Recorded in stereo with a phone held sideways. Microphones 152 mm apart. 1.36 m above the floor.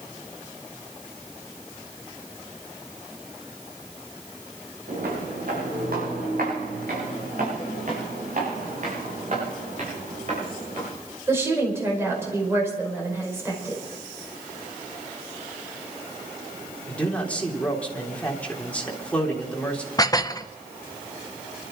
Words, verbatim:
The shooting turned out to be worse than Levin had expected. We do not see the ropes manufactured and set floating at the mercy.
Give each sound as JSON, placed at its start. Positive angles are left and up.
{"t": 4.9, "sound": "footsteps", "side_deg": -80, "distance_m": 9.0}
{"t": 11.3, "sound": "a woman speaking", "side_deg": -15, "distance_m": 5.5}
{"t": 16.9, "sound": "a man speaking", "side_deg": 10, "distance_m": 3.5}
{"t": 20.0, "sound": "dishes clattering", "side_deg": 25, "distance_m": 0.6}